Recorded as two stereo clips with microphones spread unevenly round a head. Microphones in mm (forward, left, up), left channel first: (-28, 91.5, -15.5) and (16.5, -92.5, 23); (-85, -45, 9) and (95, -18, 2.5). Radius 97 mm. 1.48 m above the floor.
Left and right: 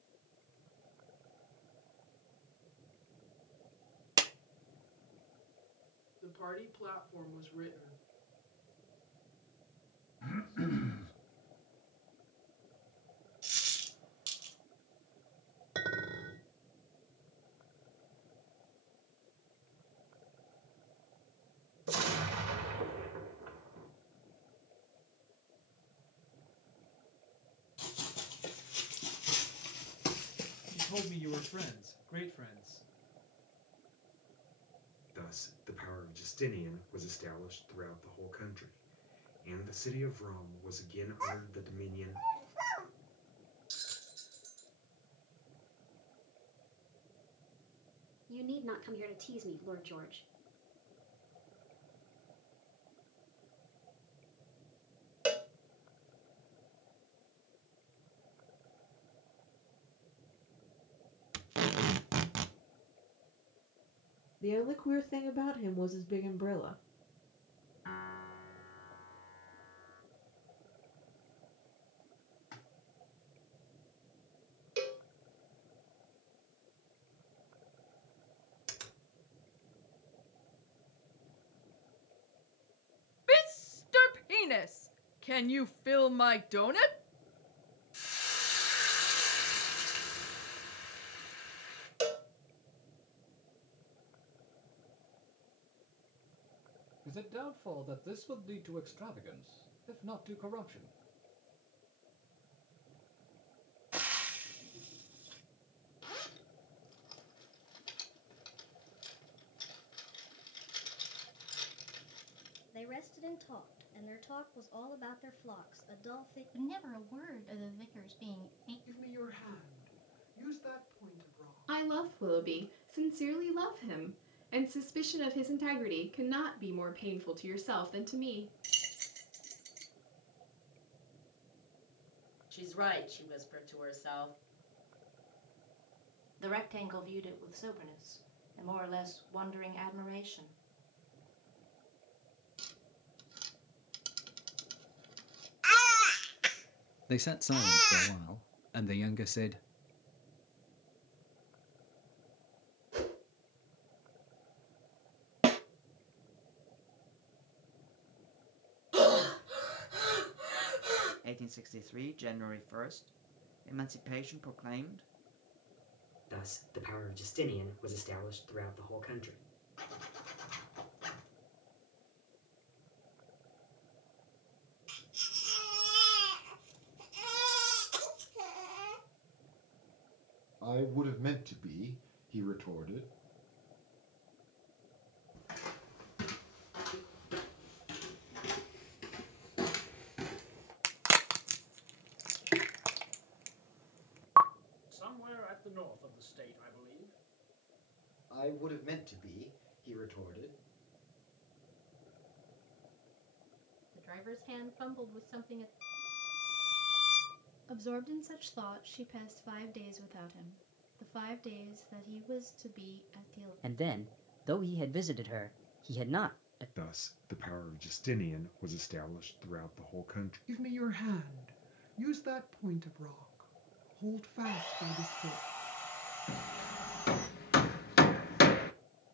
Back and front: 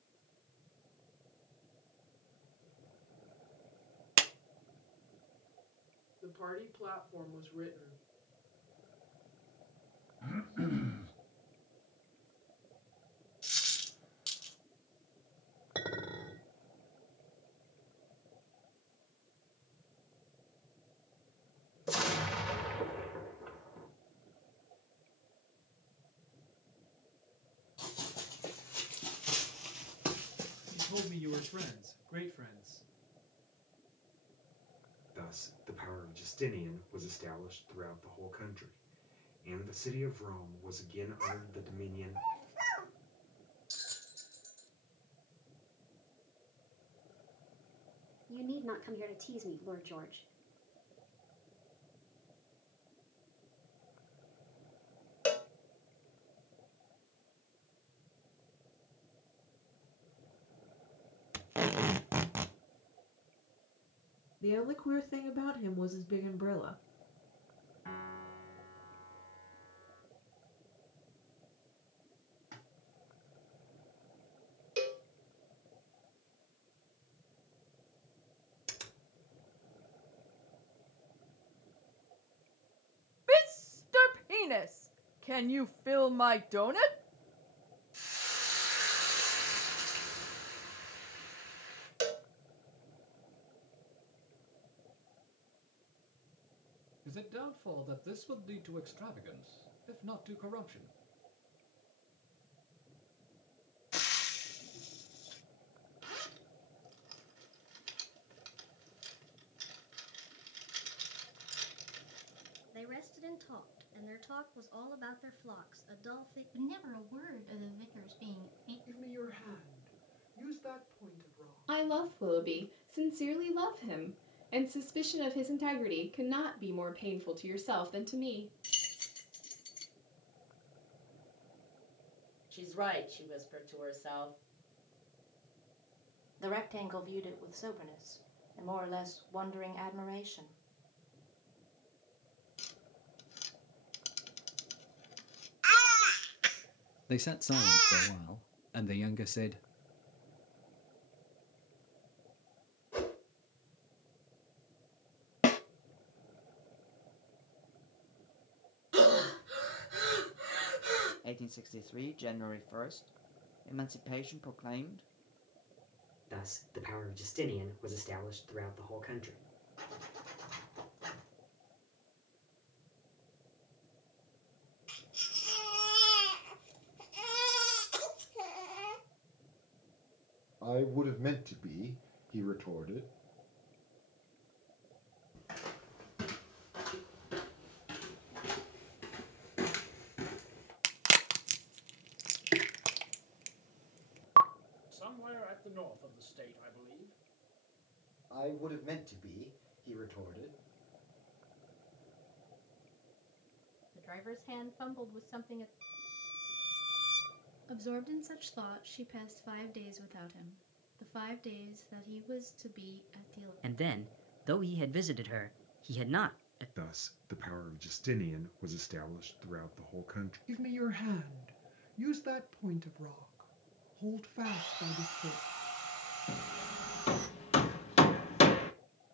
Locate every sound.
4.2 s a clap: 5° right, 0.8 m
6.2 s a woman speaking: 90° left, 4 m
10.2 s throat clearing: 110° left, 5 m
13.4 s a dropped coin: 85° right, 2.5 m
15.8 s a clink: 70° right, 2.5 m
21.9 s an explosion: 80° right, 2.5 m
27.8 s running footsteps: 125° left, 2.5 m; by 31.7 s 45° left, 1.8 m
30.7 s a man speaking: 60° left, 1.5 m
35.1 s a man speaking: 95° left, 4 m
41.2 s a child speaking: 20° right, 1.0 m
43.7 s a bell: 65° right, 4 m
48.3 s a woman speaking: 65° right, 3 m
55.2 s a cowbell: 110° right, 0.9 m
61.3 s tape being pulled: 70° right, 0.6 m
64.4 s a woman speaking: 155° left, 0.9 m
67.8 s a piano: 115° left, 5 m
72.5 s a splash: 65° left, 3 m
74.8 s a cowbell: 40° right, 3 m
78.7 s a finger snap: 50° right, 3 m
83.3 s a shout: 85° left, 0.7 m
87.9 s frying: 90° left, 5 m
92.0 s a cowbell: 20° right, 1.8 m
97.0 s a man speaking: 5° right, 1.4 m
103.9 s frying: 150° right, 0.5 m
106.0 s a zipper: 35° left, 1.8 m
112.7 s a woman speaking: 45° left, 1.5 m
116.5 s a woman speaking: 15° left, 1.8 m
118.9 s a woman speaking: 105° left, 4.5 m
121.7 s a woman speaking: 55° right, 3 m
128.6 s keys jangling: 110° right, 1.6 m
132.5 s a woman speaking: 110° left, 4 m
136.4 s a woman speaking: 65° right, 3.5 m
142.6 s tapping: 125° right, 0.7 m
145.6 s a baby crying: 5° left, 0.7 m
147.1 s a man speaking: 140° left, 0.5 m
152.9 s a whoosh: 95° right, 2.5 m
155.4 s a snare drum: 125° right, 0.8 m
158.9 s breathing: 15° right, 1.9 m
161.2 s a man speaking: 105° right, 0.8 m
166.3 s a man speaking: 95° left, 4.5 m
169.8 s a zipper: 80° left, 4 m
174.9 s a baby crying: 90° right, 4 m
180.6 s a man speaking: 65° right, 1.7 m
185.3 s footsteps: 105° left, 4.5 m; by 190.7 s 105° right, 1.7 m
190.8 s a crack: 20° right, 0.5 m
194.9 s a man speaking: 45° right, 3 m
198.3 s a man speaking: 85° left, 3.5 m
203.9 s a woman speaking: 95° right, 2 m
205.8 s a violin: 75° left, 3.5 m
207.7 s a woman speaking: 30° right, 1.7 m
213.6 s a man speaking: 5° right, 0.7 m
216.8 s a man speaking: 50° left, 0.7 m
220.5 s a woman speaking: 35° right, 1.5 m
224.4 s sawing: 25° left, 1.7 m
226.3 s hammering: 140° left, 0.7 m